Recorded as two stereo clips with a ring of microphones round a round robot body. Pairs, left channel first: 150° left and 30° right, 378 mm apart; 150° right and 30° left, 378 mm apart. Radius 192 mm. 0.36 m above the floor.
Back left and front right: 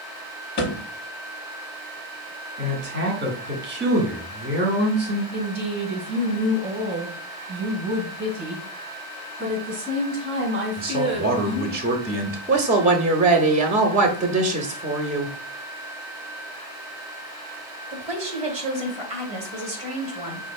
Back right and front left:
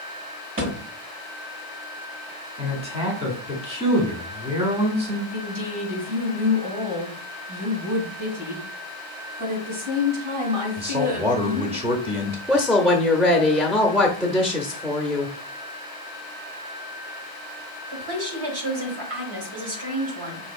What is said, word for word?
An attack of peculiar virulence? Indeed, if you knew all, you would pity. But at the same time, I fear... Salt water would short the end. Whistle when you're ready, and I'll wipe the dishes for you. The place she had chosen for Agnes was a strange one.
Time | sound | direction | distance
0.6 | a thud | 90° left | 1.4 m
2.6 | a man speaking | 25° right | 1.3 m
5.3 | a woman speaking | 30° left | 3 m
10.8 | a man speaking | 20° right | 0.9 m
12.5 | a woman speaking | 55° right | 0.8 m
17.9 | a woman speaking | 40° left | 2 m